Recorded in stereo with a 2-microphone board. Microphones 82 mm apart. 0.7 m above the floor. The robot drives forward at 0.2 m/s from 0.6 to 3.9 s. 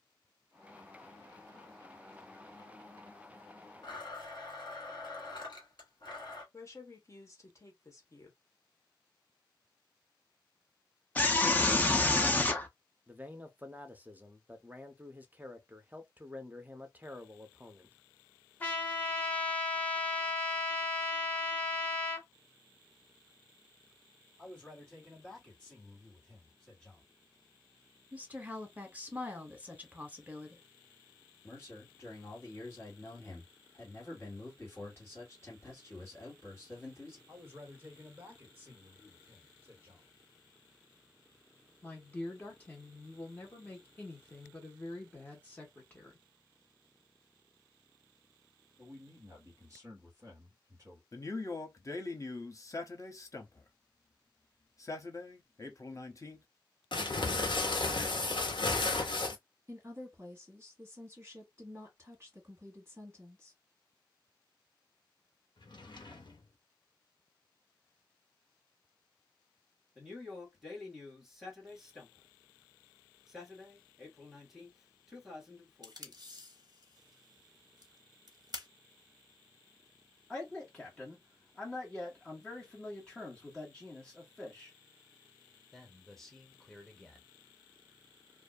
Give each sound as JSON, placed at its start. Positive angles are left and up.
{"t": 3.8, "sound": "a blender", "side_deg": 60, "distance_m": 1.6}
{"t": 6.5, "sound": "a woman speaking", "side_deg": 35, "distance_m": 0.9}
{"t": 11.2, "sound": "a scream", "side_deg": 15, "distance_m": 0.5}
{"t": 13.1, "sound": "a man speaking", "side_deg": -20, "distance_m": 0.5}
{"t": 18.6, "sound": "a trumpet", "side_deg": 15, "distance_m": 0.7}
{"t": 24.4, "sound": "a man speaking", "side_deg": 15, "distance_m": 1.9}
{"t": 28.1, "sound": "a woman speaking", "side_deg": -20, "distance_m": 0.8}
{"t": 31.4, "sound": "a man speaking", "side_deg": 30, "distance_m": 1.8}
{"t": 37.3, "sound": "a man speaking", "side_deg": -20, "distance_m": 1.3}
{"t": 41.8, "sound": "a woman speaking", "side_deg": 15, "distance_m": 1.1}
{"t": 48.8, "sound": "a man speaking", "side_deg": -35, "distance_m": 1.6}
{"t": 51.1, "sound": "a man speaking", "side_deg": 40, "distance_m": 0.7}
{"t": 56.9, "sound": "crumpling", "side_deg": 70, "distance_m": 0.8}
{"t": 59.7, "sound": "a woman speaking", "side_deg": -35, "distance_m": 1.2}
{"t": 65.6, "sound": "a drawer", "side_deg": 65, "distance_m": 0.7}
{"t": 70.0, "sound": "a man speaking", "side_deg": -5, "distance_m": 1.3}
{"t": 75.8, "sound": "tape being pulled", "side_deg": -55, "distance_m": 0.6}
{"t": 80.3, "sound": "a man speaking", "side_deg": 10, "distance_m": 1.2}
{"t": 85.7, "sound": "a man speaking", "side_deg": 0, "distance_m": 0.8}